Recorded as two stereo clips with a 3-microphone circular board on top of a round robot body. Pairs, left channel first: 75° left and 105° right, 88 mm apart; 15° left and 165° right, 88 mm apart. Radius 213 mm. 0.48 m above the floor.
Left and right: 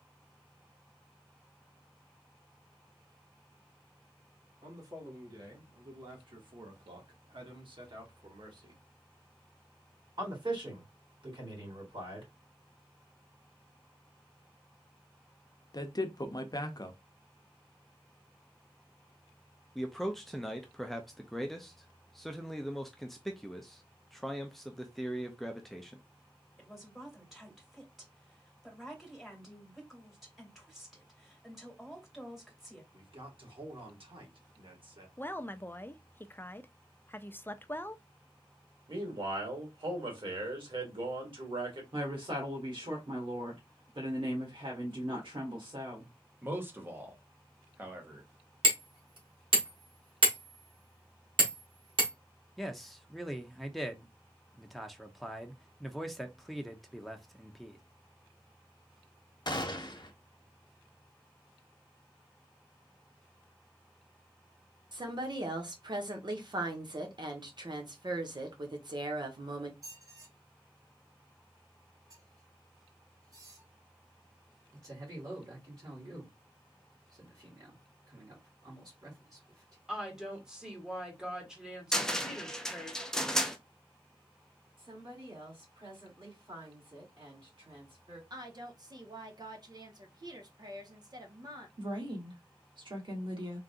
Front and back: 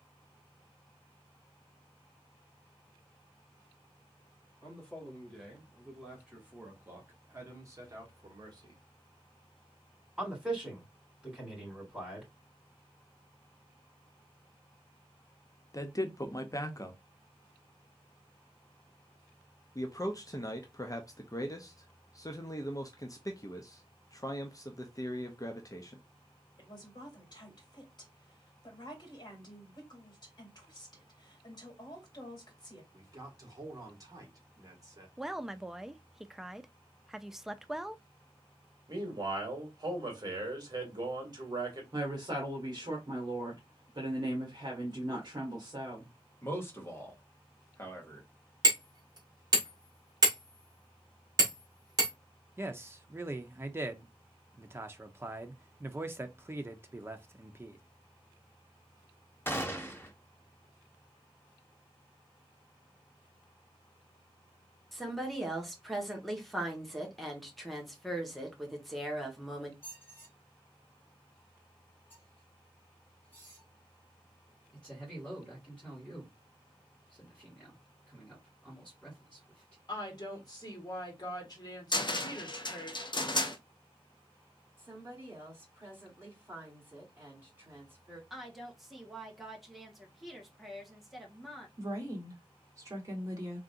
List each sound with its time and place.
4.6 s a man speaking: 60° right, 2 m; by 8.8 s 135° right, 2 m
10.2 s a man speaking: 85° right, 3.5 m
15.7 s a man speaking: 50° left, 0.9 m
19.8 s a man speaking: 10° right, 0.8 m
26.6 s a woman speaking: 20° right, 2.5 m
32.9 s a man speaking: 120° right, 1.9 m
35.2 s a woman speaking: 115° left, 0.7 m
38.9 s a man speaking: 125° right, 2 m
41.9 s a woman speaking: 125° right, 1.8 m
46.4 s a man speaking: 40° right, 1.6 m
48.6 s hammering: 125° right, 1.8 m
52.6 s a man speaking: 165° left, 0.8 m
59.5 s a gunshot: 75° left, 1.2 m
64.9 s a woman speaking: 75° right, 1.4 m
69.8 s a squeak: 50° right, 1.4 m
74.7 s a man speaking: 70° right, 2.5 m
79.9 s a woman speaking: 25° right, 2 m
81.9 s a cupboard door: 10° right, 0.8 m
84.8 s a woman speaking: 100° right, 3 m
88.3 s a woman speaking: 75° right, 1.6 m
91.8 s a woman speaking: 115° right, 2 m